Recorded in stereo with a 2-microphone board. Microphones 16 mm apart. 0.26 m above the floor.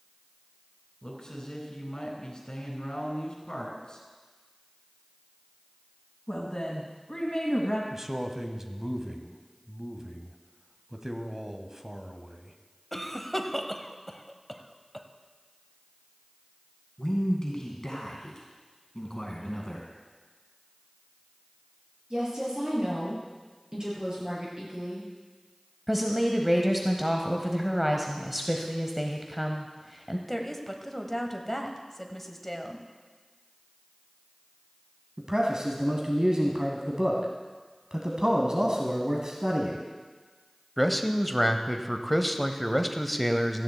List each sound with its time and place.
1.0 s a man speaking: 60° left (ahead or behind), 3.5 m
6.3 s a woman speaking: 50° left (ahead or behind), 1.9 m
7.9 s a man speaking: 20° right (ahead or behind), 1.4 m
12.9 s a cough: 15° left (ahead or behind), 1.1 m
17.0 s a man speaking: 50° left (ahead or behind), 2.5 m
22.1 s a woman speaking: 45° right (ahead or behind), 6 m
25.9 s a woman speaking: 5° right (ahead or behind), 1.0 m
30.3 s a woman speaking: 15° left (ahead or behind), 1.4 m
35.2 s a man speaking: 50° right (ahead or behind), 1.8 m
40.8 s a man speaking: 10° left (ahead or behind), 0.9 m